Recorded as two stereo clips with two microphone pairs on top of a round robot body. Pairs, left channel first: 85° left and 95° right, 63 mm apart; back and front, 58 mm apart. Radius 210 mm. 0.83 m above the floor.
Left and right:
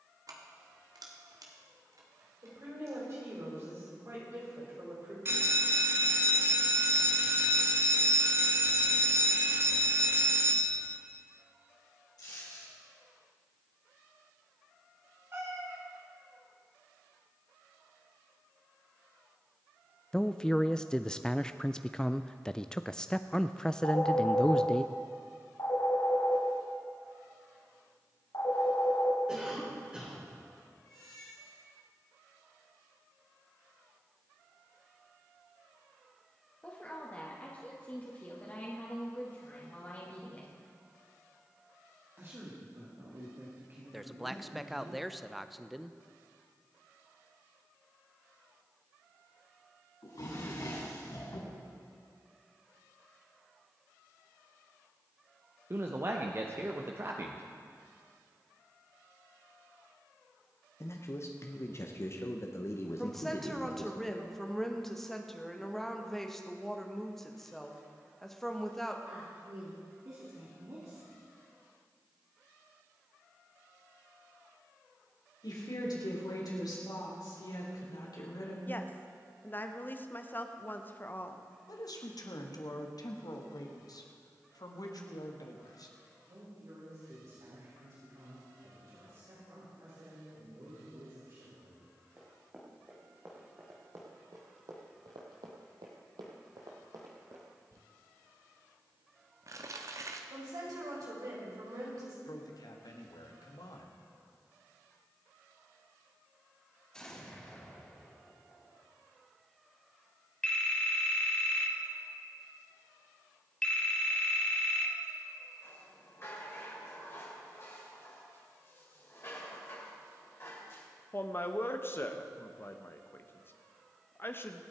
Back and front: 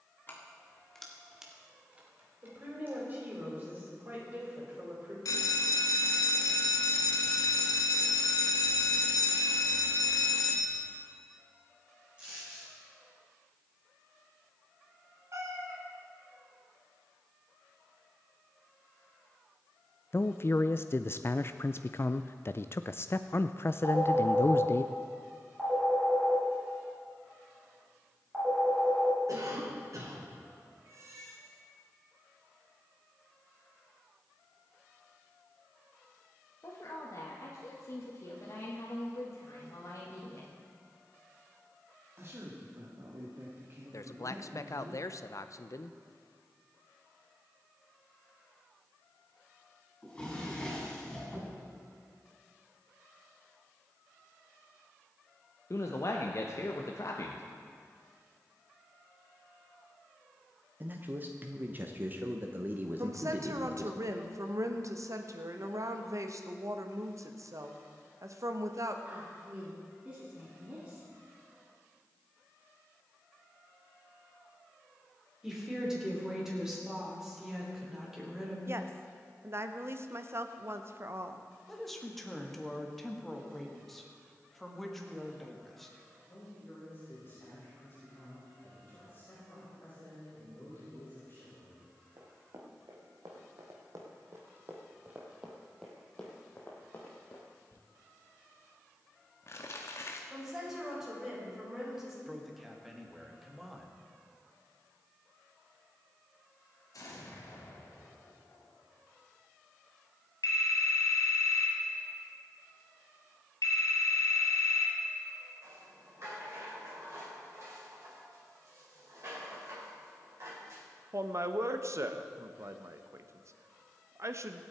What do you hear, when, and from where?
0.3 s keys jangling: 120° right, 1.8 m; by 3.0 s 50° right, 3.5 m
2.4 s a woman speaking: 55° right, 6 m
5.2 s a bell: 150° right, 0.6 m
12.2 s a dropped coin: 75° left, 4.5 m
15.3 s a cat meowing: 40° right, 1.5 m
20.1 s a man speaking: 165° left, 0.6 m
23.8 s a phone ringing: 90° left, 4.5 m
29.3 s a cough: 20° right, 4.5 m
30.9 s a squeak: 55° left, 1.0 m
36.6 s a woman speaking: 150° left, 2 m
42.2 s a man speaking: 40° right, 2 m
43.9 s a man speaking: straight behind, 0.8 m
50.0 s a drawer: 105° left, 5.5 m
55.7 s a man speaking: 140° right, 1.1 m
60.8 s a man speaking: 45° left, 1.1 m
63.0 s a woman speaking: 5° right, 1.5 m
69.0 s a woman speaking: 65° right, 3.5 m
75.4 s a woman speaking: 85° left, 4 m
78.7 s a woman speaking: 25° left, 1.2 m
81.7 s a woman speaking: 95° left, 1.9 m
86.3 s a man speaking: 125° right, 6.5 m
92.2 s running footsteps: 25° right, 3 m; by 97.5 s 140° right, 1.8 m
97.7 s crumpling: 135° right, 0.8 m
100.3 s a woman speaking: 80° right, 5 m
102.3 s a man speaking: 90° left, 1.8 m
106.9 s an explosion: 165° left, 3 m
110.4 s a phone ringing: 165° left, 1.7 m
115.6 s a rattle: 35° left, 5.5 m
121.1 s a man speaking: 30° left, 1.1 m